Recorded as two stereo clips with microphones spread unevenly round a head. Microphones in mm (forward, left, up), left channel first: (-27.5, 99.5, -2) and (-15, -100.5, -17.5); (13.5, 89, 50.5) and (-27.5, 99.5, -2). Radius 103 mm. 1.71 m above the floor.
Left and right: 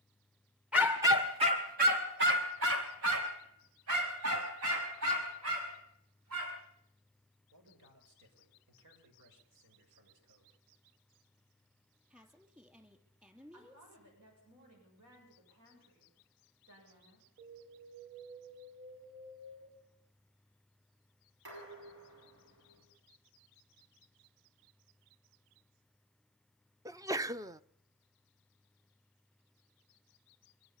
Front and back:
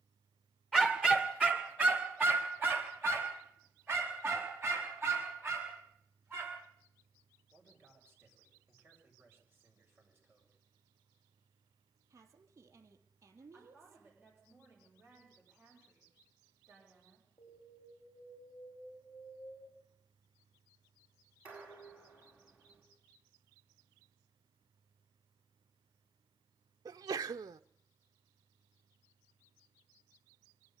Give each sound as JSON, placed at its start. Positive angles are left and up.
{"t": 0.7, "sound": "a dog barking", "azimuth_deg": 0, "distance_m": 2.5}
{"t": 7.5, "sound": "a man speaking", "azimuth_deg": -80, "distance_m": 6.0}
{"t": 12.1, "sound": "a woman speaking", "azimuth_deg": -170, "distance_m": 3.0}
{"t": 13.5, "sound": "a woman speaking", "azimuth_deg": -85, "distance_m": 7.5}
{"t": 17.4, "sound": "an alarm", "azimuth_deg": -55, "distance_m": 8.0}
{"t": 21.4, "sound": "dishes clattering", "azimuth_deg": -60, "distance_m": 8.5}
{"t": 26.9, "sound": "a sneeze", "azimuth_deg": -160, "distance_m": 0.6}